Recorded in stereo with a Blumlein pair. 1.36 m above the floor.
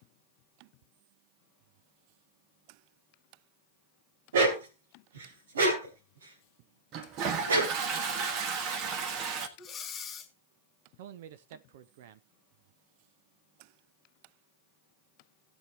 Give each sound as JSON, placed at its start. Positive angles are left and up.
{"t": 4.3, "sound": "a dog barking", "azimuth_deg": -60, "distance_m": 2.5}
{"t": 6.9, "sound": "a toilet flushing", "azimuth_deg": -40, "distance_m": 1.5}
{"t": 9.6, "sound": "breathing", "azimuth_deg": 20, "distance_m": 2.0}
{"t": 11.0, "sound": "a man speaking", "azimuth_deg": -55, "distance_m": 0.7}